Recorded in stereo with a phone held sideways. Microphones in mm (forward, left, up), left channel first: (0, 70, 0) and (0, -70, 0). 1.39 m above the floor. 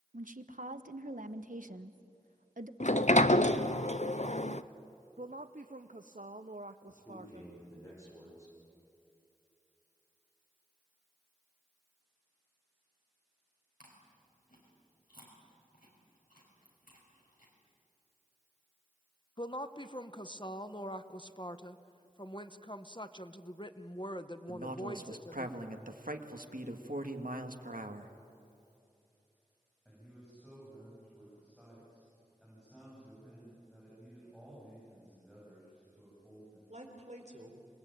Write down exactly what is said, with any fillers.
When she paused in her lamentations, a d- will not be from Kassam or Aklasparta. The next words. Will not be from Kassam or Aklasparta, from whence comes such unto the written word that one avoids it. The Nautilus was traveling at the frightful speed of forty miles per hour. And he was so bent with sight and the sound of the wind that it needed all these and others to uphold him. Like Plato,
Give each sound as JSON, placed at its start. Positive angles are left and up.
{"t": 0.1, "sound": "a woman speaking", "side_deg": -70, "distance_m": 1.1}
{"t": 2.8, "sound": "a sliding door", "side_deg": 55, "distance_m": 0.7}
{"t": 5.2, "sound": "a woman speaking", "side_deg": -65, "distance_m": 0.7}
{"t": 6.9, "sound": "a man speaking", "side_deg": 25, "distance_m": 6.0}
{"t": 13.8, "sound": "chewing", "side_deg": 85, "distance_m": 5.5}
{"t": 19.4, "sound": "a woman speaking", "side_deg": 35, "distance_m": 1.0}
{"t": 24.5, "sound": "a man speaking", "side_deg": -80, "distance_m": 1.8}
{"t": 29.9, "sound": "a man speaking", "side_deg": 5, "distance_m": 8.0}
{"t": 36.7, "sound": "a woman speaking", "side_deg": -55, "distance_m": 4.0}